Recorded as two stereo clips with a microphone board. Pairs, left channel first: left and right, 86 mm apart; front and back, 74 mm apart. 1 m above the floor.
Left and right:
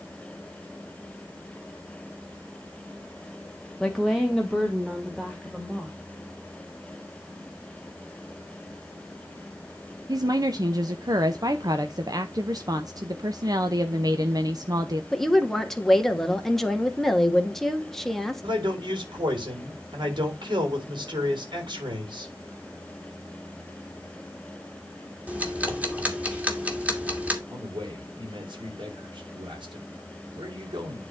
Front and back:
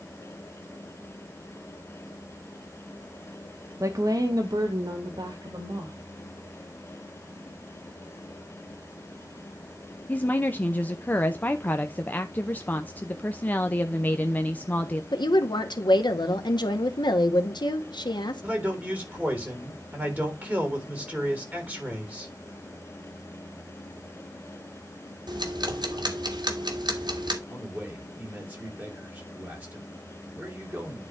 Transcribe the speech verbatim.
like laying a burden on the back of a moth. These minor changes occur as byproducts of active response to the personality of the mate in many small details. But you would want to wait a little and join with Millie, wouldn't you? She asked. But I don't use poison, and I don't kill with mysterious X-rays. On the way, he met three beggars who asked him, "Where are you going,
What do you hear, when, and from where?
3.8 s a woman speaking: 170° left, 0.9 m; by 6.0 s 170° right, 2 m
10.1 s a woman speaking: 65° right, 0.6 m
15.1 s a woman speaking: 5° left, 1.3 m
18.4 s a man speaking: 115° right, 3.5 m
25.3 s ticking: 165° right, 1.7 m
27.5 s a man speaking: 115° right, 3.5 m